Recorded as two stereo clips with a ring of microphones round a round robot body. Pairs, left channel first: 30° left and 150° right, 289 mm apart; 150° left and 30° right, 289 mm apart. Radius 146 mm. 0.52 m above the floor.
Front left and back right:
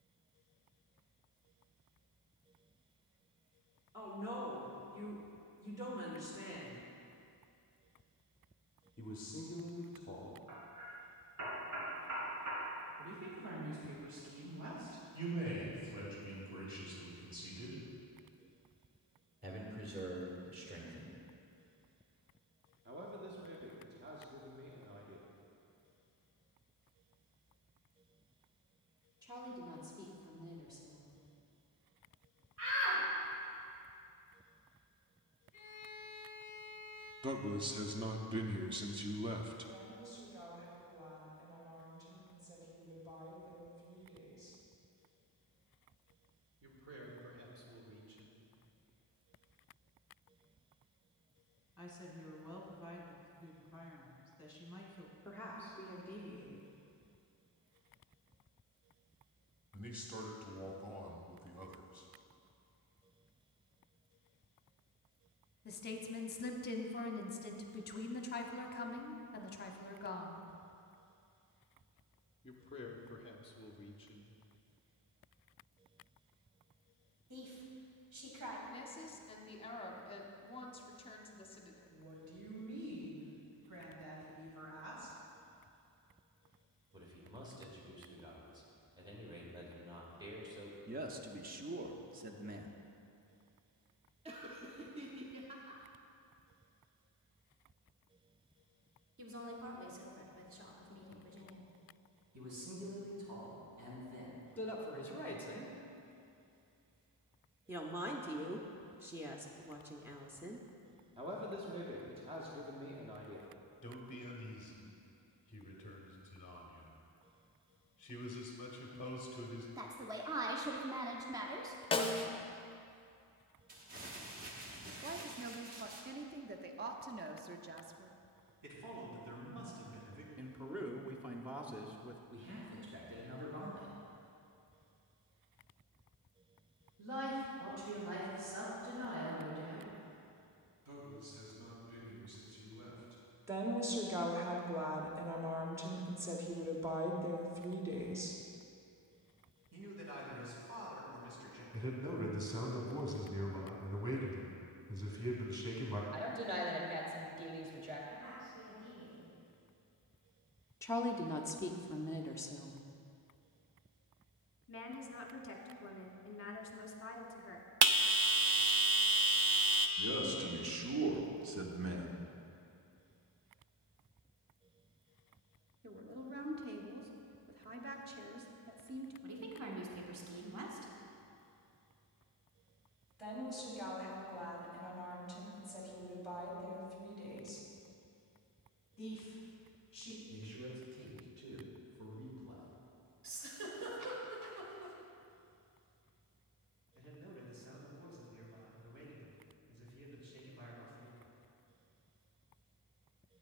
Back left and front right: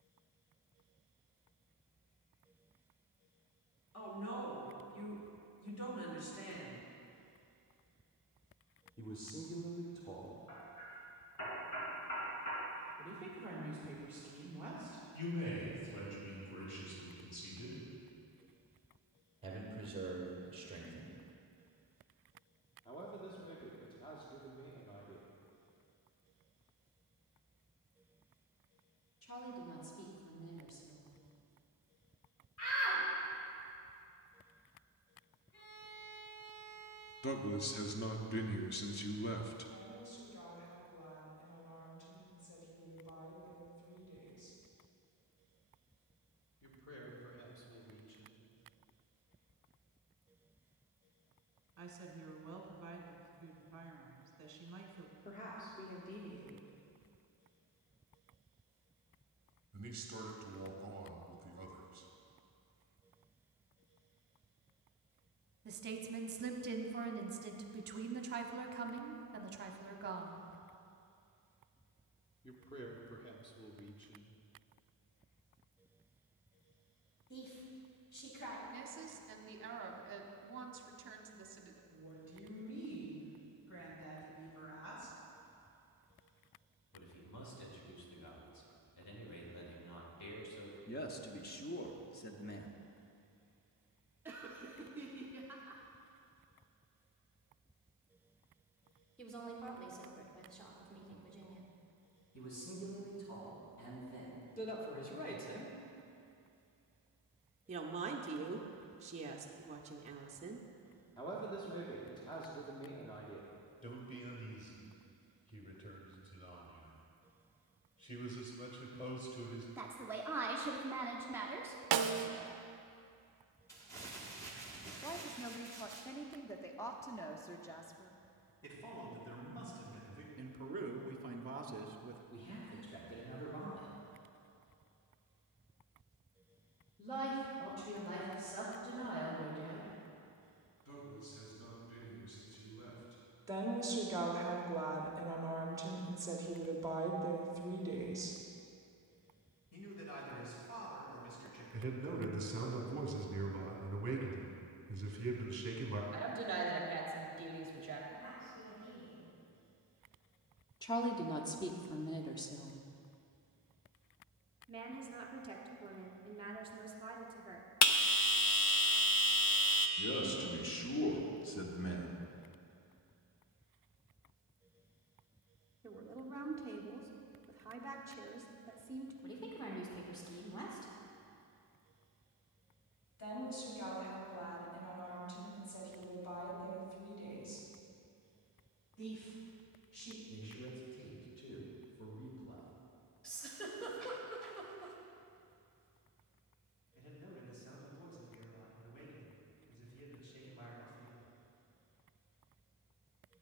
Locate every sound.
3.9 s a woman speaking: 135° left, 2.0 m
9.0 s a man speaking: 80° left, 1.0 m
10.5 s hammering: straight behind, 3.5 m
13.0 s a woman speaking: 115° right, 1.5 m
15.1 s a man speaking: 135° left, 3.5 m
19.4 s a man speaking: 100° right, 1.9 m
22.9 s a man speaking: 150° right, 1.0 m
29.2 s a woman speaking: 140° left, 1.7 m
32.6 s a shout: 170° left, 3 m
35.5 s a violin: 95° left, 4 m
37.2 s a man speaking: 150° left, 0.7 m
39.7 s a woman speaking: 135° left, 3 m
46.6 s a man speaking: straight behind, 1.9 m
51.8 s a woman speaking: 65° right, 1.5 m
55.2 s a woman speaking: 110° left, 1.1 m
59.7 s a man speaking: 65° right, 1.3 m
65.7 s a woman speaking: straight ahead, 0.8 m
72.4 s a man speaking: 90° left, 0.8 m
77.3 s a woman speaking: 155° right, 3 m
78.7 s a woman speaking: 30° right, 0.9 m
81.9 s a woman speaking: 165° right, 3 m
86.9 s a man speaking: 135° left, 1.8 m
90.9 s a man speaking: 175° left, 0.8 m
94.2 s laughter: 105° right, 0.9 m
99.2 s a woman speaking: 125° right, 1.7 m
102.3 s a man speaking: straight behind, 4 m
104.6 s a man speaking: 110° left, 1.5 m
107.7 s a woman speaking: 75° right, 0.7 m
111.2 s a man speaking: 170° right, 1.0 m
113.8 s a man speaking: 90° left, 1.5 m
119.8 s a woman speaking: 95° right, 0.7 m
121.9 s a snare drum: 45° right, 0.5 m
123.7 s crumpling: 140° right, 1.2 m
125.0 s a woman speaking: 135° right, 0.7 m
128.6 s a man speaking: 130° right, 3 m
130.4 s a man speaking: 70° right, 0.8 m
132.3 s a man speaking: 155° right, 1.6 m
137.0 s a woman speaking: 145° right, 2 m
140.8 s a man speaking: 170° right, 3 m
143.5 s a woman speaking: 85° right, 1.0 m
149.7 s a man speaking: 160° left, 3 m
151.7 s a man speaking: 75° right, 1.8 m
156.1 s a woman speaking: 90° right, 2.0 m
158.1 s a woman speaking: straight behind, 1.9 m
160.8 s a woman speaking: 95° left, 0.7 m
164.7 s a woman speaking: 35° left, 1.0 m
167.8 s a bell: 170° right, 0.6 m
170.0 s a man speaking: 175° right, 1.1 m
175.8 s a woman speaking: 105° right, 1.0 m
179.2 s a woman speaking: 135° right, 1.2 m
183.2 s a woman speaking: 120° left, 3 m
189.0 s a woman speaking: 100° left, 3.5 m
190.3 s a man speaking: 165° right, 2 m
193.2 s a giggle: 125° right, 1.7 m
196.9 s a man speaking: 155° left, 3 m